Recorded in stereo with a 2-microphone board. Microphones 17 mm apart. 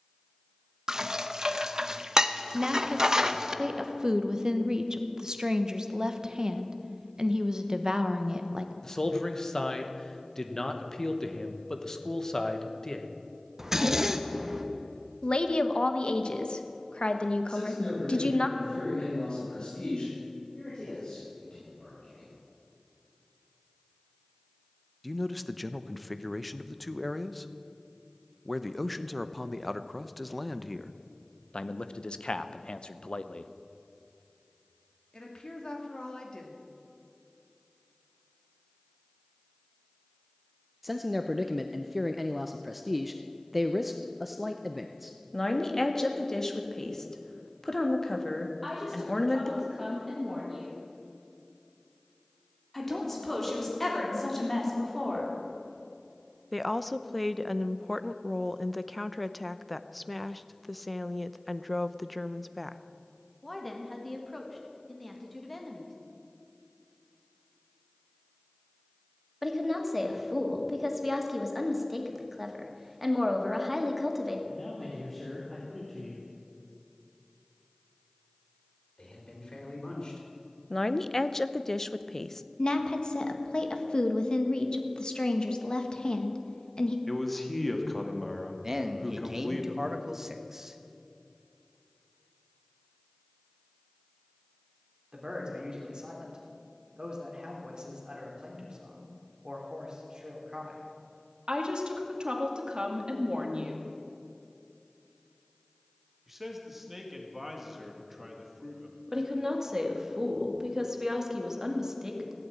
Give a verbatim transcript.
Nat had set a plate of food within reach of the stranger's left hand, and he was devouring it like The soldiering side did not appeal to him, but the school side did. "Lady of all the ages," cried the newcomer, Susan "did you overheard. not—" I fear you're getting lots of prestige. Here it is," continued Barbicane. Do you notice the general configuration of the two areas? Where the oceans are upon the outer crust is land here. Diamond lifted his cap and answered politely. It appears after all I did. Sensing their predicament and fearing any loss of prestige, they risked a slight advance. Line the edge of the dish with paste, put on the cover, I just and took ornament the trouble to come and warn you. I don't suppose she was ever in such a mess before. They also played an important role in the counterattack that smashed the salient and drove the Germans back. Why then had they approached in the attitude of enemies? But he could not say a fool, because Sviazhsky was unmistakably clever, and moreover a highly cultivated— And now, my dear sir, I put it to you. They had been fairly bunched. Line the edge of the dish with paste. Nap had set a plate of food within reach of the stranger's left hand, and he— It was he of Connemara Then who he completed— came to Article six. The birds are usually silent. Those that have voices utter a plaintive song, or a hoarse, shrill cry. I just took the trouble to come and warn you. She says the snake advises her to try the fruit of— But he could not say a fool, because Sviazhsky was unmistakably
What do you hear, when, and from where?
0.9 s dishes clattering: 40° right (ahead or behind), 0.6 m
2.5 s a woman speaking: 45° right (ahead or behind), 1.1 m
8.8 s a man speaking: 30° left (ahead or behind), 1.3 m
13.6 s a zipper: 25° right (ahead or behind), 0.7 m
15.2 s a woman speaking: 80° left, 1.0 m
17.5 s a man speaking: 75° left (ahead or behind), 6.5 m
20.6 s a man speaking: 75° left (ahead or behind), 5.5 m
25.0 s a man speaking: centre (ahead or behind), 0.7 m
31.5 s a man speaking: 65° left (ahead or behind), 0.7 m
35.1 s a woman speaking: 55° left (ahead or behind), 2.5 m
40.8 s a man speaking: 10° right (ahead or behind), 0.6 m
45.3 s a woman speaking: 25° left (ahead or behind), 1.6 m
48.6 s a woman speaking: 5° right (ahead or behind), 2.5 m
52.7 s a woman speaking: 10° left (ahead or behind), 3.5 m
56.5 s a woman speaking: centre (ahead or behind), 0.6 m
63.4 s a woman speaking: 5° left (ahead or behind), 2 m
69.4 s a woman speaking: 5° right (ahead or behind), 1.9 m
74.5 s a man speaking: 5° left (ahead or behind), 3 m
79.0 s a man speaking: 55° left (ahead or behind), 4 m
80.7 s a woman speaking: 25° left (ahead or behind), 0.6 m
82.6 s a woman speaking: 55° left (ahead or behind), 1.4 m
87.1 s a man speaking: 10° left (ahead or behind), 1.7 m
88.6 s a man speaking: 20° right (ahead or behind), 1.3 m
95.1 s a man speaking: 55° right (ahead or behind), 3.5 m
101.5 s a woman speaking: 60° right (ahead or behind), 2 m
106.3 s a man speaking: 20° right (ahead or behind), 2 m
109.1 s a woman speaking: 35° right (ahead or behind), 1.9 m